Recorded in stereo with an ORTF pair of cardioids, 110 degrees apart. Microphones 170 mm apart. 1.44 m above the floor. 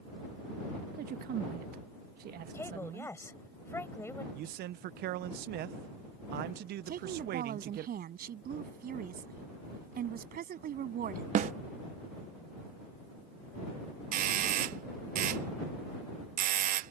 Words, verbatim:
Did you come by it? She asked Cable, suddenly. Yes. Frankly, when you send for Carolyn Smith, I'm to do the Taking persuading the to get. In hand, she blew furiously, and was presently rewarded.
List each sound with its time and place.
0.9 s a woman speaking: 60° right
2.5 s a woman speaking: 15° left
4.3 s a man speaking: 65° right
6.9 s a woman speaking: 55° right
11.3 s a snare drum: 45° right
14.1 s a doorbell: 55° right